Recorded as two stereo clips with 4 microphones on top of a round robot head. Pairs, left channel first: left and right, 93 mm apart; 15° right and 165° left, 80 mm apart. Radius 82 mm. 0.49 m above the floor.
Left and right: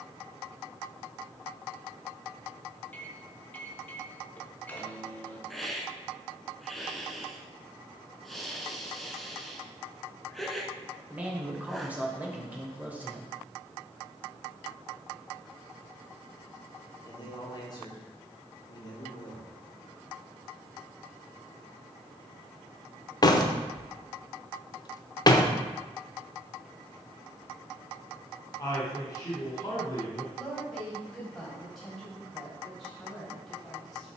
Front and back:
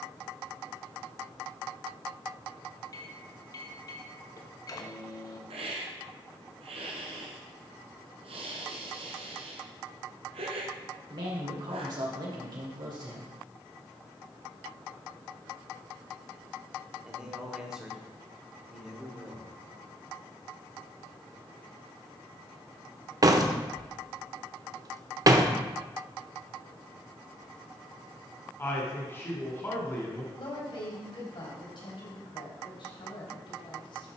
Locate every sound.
2.9 s a microwave: 20° left, 1.3 m
5.5 s a hiss: straight behind, 1.1 m
11.1 s a man speaking: 165° right, 2.5 m
17.1 s a man speaking: 90° left, 1.7 m
23.2 s a door slam: 130° left, 0.9 m
28.6 s a woman speaking: 40° left, 1.9 m
30.3 s a woman speaking: 5° left, 3.5 m